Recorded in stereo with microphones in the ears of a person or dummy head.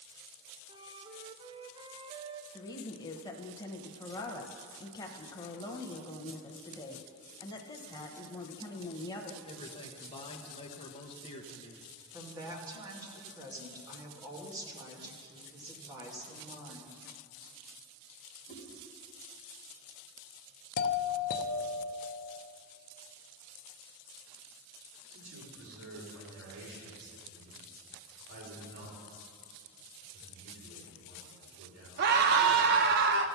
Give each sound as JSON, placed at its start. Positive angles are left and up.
{"t": 0.7, "sound": "a flute", "side_deg": -25, "distance_m": 0.6}
{"t": 2.5, "sound": "a woman speaking", "side_deg": 20, "distance_m": 0.9}
{"t": 9.4, "sound": "a man speaking", "side_deg": 30, "distance_m": 0.9}
{"t": 12.1, "sound": "a woman speaking", "side_deg": -20, "distance_m": 2.0}
{"t": 18.5, "sound": "a whoosh", "side_deg": -45, "distance_m": 3.5}
{"t": 20.8, "sound": "a doorbell", "side_deg": 45, "distance_m": 0.7}
{"t": 25.1, "sound": "a man speaking", "side_deg": -75, "distance_m": 4.5}
{"t": 32.0, "sound": "a scream", "side_deg": -55, "distance_m": 0.9}